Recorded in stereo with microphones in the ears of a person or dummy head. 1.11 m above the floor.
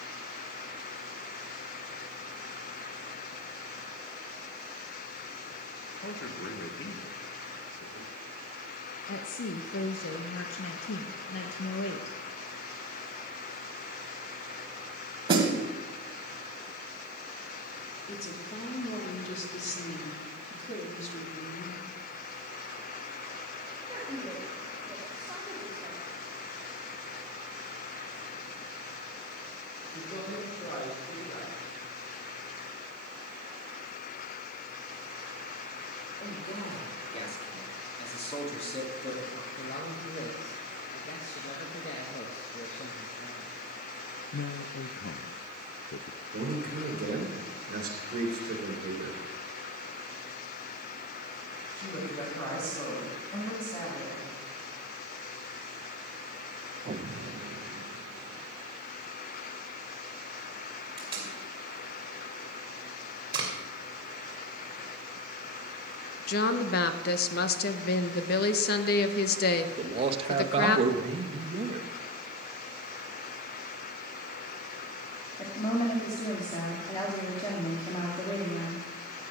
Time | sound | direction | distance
5.8 | a man speaking | 65° left (ahead or behind) | 1.4 m
9.1 | a woman speaking | 70° left (ahead or behind) | 0.8 m
15.3 | a snare drum | 30° right (ahead or behind) | 1.7 m
18.1 | a woman speaking | 45° left (ahead or behind) | 2.5 m
23.9 | a woman speaking | 5° right (ahead or behind) | 2.5 m
29.8 | a man speaking | 25° left (ahead or behind) | 4 m
36.2 | a man speaking | 40° left (ahead or behind) | 2.5 m
39.5 | a man speaking | 45° left (ahead or behind) | 1.5 m
44.3 | a man speaking | 65° left (ahead or behind) | 0.5 m
46.3 | a man speaking | 55° right (ahead or behind) | 3.5 m
51.8 | a man speaking | 25° left (ahead or behind) | 6.5 m
56.9 | an explosion | 30° right (ahead or behind) | 0.6 m
61.0 | tape being pulled | 30° right (ahead or behind) | 2.5 m
66.3 | a woman speaking | 60° left (ahead or behind) | 0.8 m
69.8 | a man speaking | 35° right (ahead or behind) | 1.2 m
75.4 | a woman speaking | 25° left (ahead or behind) | 1.9 m